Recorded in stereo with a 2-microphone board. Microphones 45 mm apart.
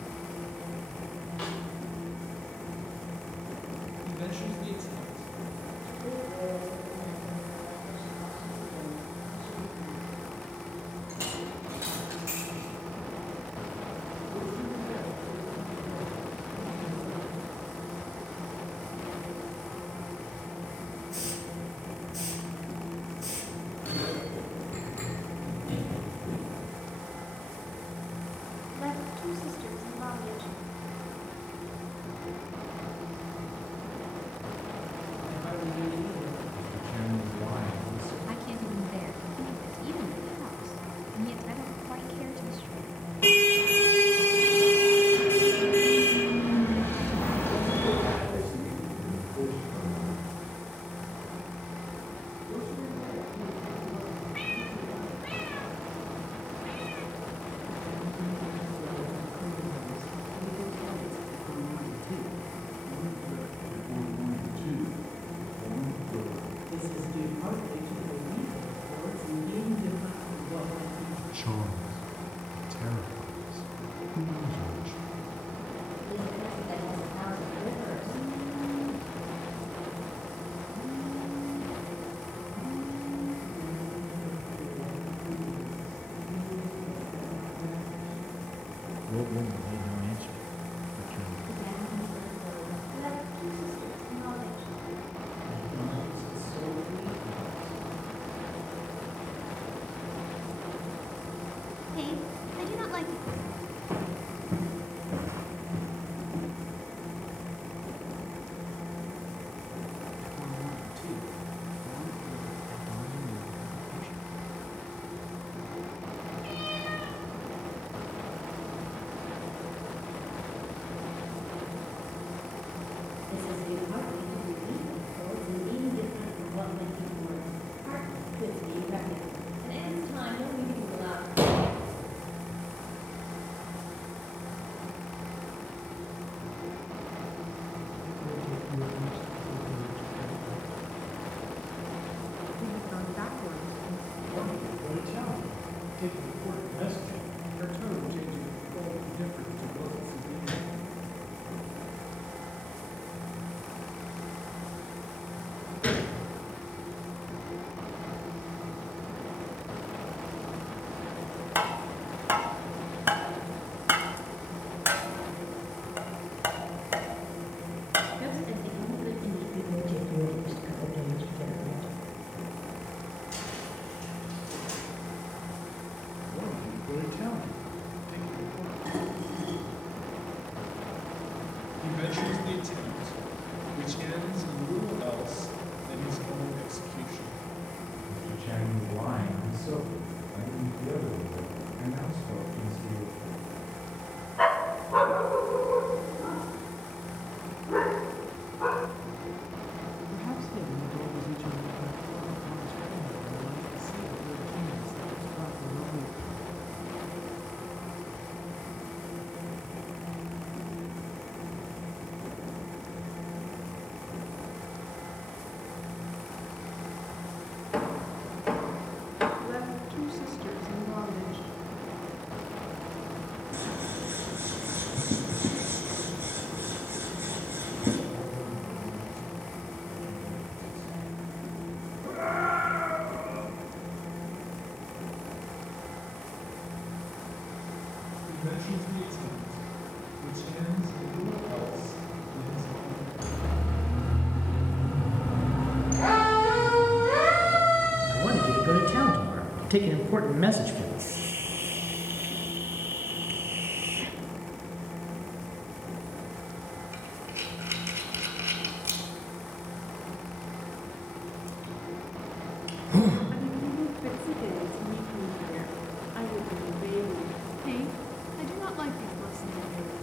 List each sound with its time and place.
1.4 s a snare drum: 20° left (ahead or behind), 8 m
4.0 s a man speaking: 15° right (ahead or behind), 5.5 m
5.8 s a woman speaking: 35° left (ahead or behind), 8.5 m
11.1 s a dropped coin: 90° right, 5.5 m
14.3 s a man speaking: 35° right (ahead or behind), 4.5 m
21.1 s a hiss: centre (ahead or behind), 8.5 m
23.8 s a bell: 35° left (ahead or behind), 8 m
28.7 s a woman speaking: centre (ahead or behind), 1.5 m
35.2 s a woman speaking: 25° left (ahead or behind), 4.5 m
36.5 s a man speaking: 60° right (ahead or behind), 2.5 m
38.3 s a woman speaking: 20° right (ahead or behind), 1.1 m
43.2 s a car horn: 50° left (ahead or behind), 3 m
48.3 s a man speaking: 25° left (ahead or behind), 8.5 m
52.5 s a man speaking: 15° left (ahead or behind), 8 m
54.3 s a cat meowing: 15° left (ahead or behind), 1.3 m
57.7 s a woman speaking: 75° right (ahead or behind), 5 m
61.3 s a man speaking: 50° left (ahead or behind), 1.6 m
63.7 s a man speaking: 30° right (ahead or behind), 5 m
66.7 s a woman speaking: 50° right (ahead or behind), 5 m
71.2 s a man speaking: 25° right (ahead or behind), 1.8 m
76.0 s a woman speaking: 30° left (ahead or behind), 6.5 m
78.0 s a phone buzzing: 80° right, 4 m
83.4 s a woman speaking: 50° left (ahead or behind), 3.5 m
89.1 s a man speaking: 35° right (ahead or behind), 1.4 m
91.5 s a woman speaking: 45° left (ahead or behind), 3.5 m
92.9 s a woman speaking: 55° right (ahead or behind), 4.5 m
95.5 s a man speaking: 50° right (ahead or behind), 4 m
102.0 s a woman speaking: 15° left (ahead or behind), 1.1 m
103.3 s footsteps: 55° right (ahead or behind), 2.5 m; by 106.5 s 65° right (ahead or behind), 1.6 m
110.2 s a man speaking: 5° right (ahead or behind), 1.3 m
116.4 s a cat meowing: centre (ahead or behind), 8.5 m
123.3 s a woman speaking: 50° right (ahead or behind), 5 m
129.6 s a woman speaking: 40° right (ahead or behind), 4 m
131.4 s an explosion: 45° right (ahead or behind), 1.9 m
138.0 s a man speaking: 5° right (ahead or behind), 1.2 m
142.6 s a woman speaking: 45° left (ahead or behind), 1.9 m
144.2 s a man speaking: 30° right (ahead or behind), 6 m
147.6 s a man speaking: 50° right (ahead or behind), 3 m
150.5 s a gunshot: 25° left (ahead or behind), 1.1 m
155.8 s a gunshot: 30° left (ahead or behind), 1.4 m
161.6 s tapping: 55° right (ahead or behind), 1.2 m
168.2 s a woman speaking: 40° right (ahead or behind), 3 m
169.5 s a man speaking: 20° right (ahead or behind), 2.5 m
173.3 s a cupboard door: 20° left (ahead or behind), 5 m
176.2 s a man speaking: 45° left (ahead or behind), 3 m
178.8 s dishes clattering: 50° right (ahead or behind), 4 m
181.8 s a man speaking: 15° right (ahead or behind), 3 m
188.1 s a man speaking: centre (ahead or behind), 7 m
194.4 s a dog barking: 15° left (ahead or behind), 0.8 m
200.1 s a woman speaking: 15° left (ahead or behind), 1.1 m
206.2 s a cupboard door: 45° right (ahead or behind), 4 m
217.7 s hammering: 15° left (ahead or behind), 1.5 m
219.4 s a woman speaking: 15° right (ahead or behind), 2.5 m
223.5 s scissors: 60° right (ahead or behind), 1.9 m
228.1 s a man speaking: 75° right (ahead or behind), 5.5 m
232.0 s a scream: 80° right, 7.5 m
238.3 s a man speaking: 75° right (ahead or behind), 5.5 m
243.2 s a siren: 20° left (ahead or behind), 5 m; by 249.1 s 40° left (ahead or behind), 9 m
248.1 s a man speaking: 55° right (ahead or behind), 2 m
251.0 s a hiss: 70° right (ahead or behind), 0.7 m
256.9 s breathing: 70° right (ahead or behind), 1.7 m
263.3 s a woman speaking: 40° left (ahead or behind), 1.9 m
267.6 s a woman speaking: 15° left (ahead or behind), 1.1 m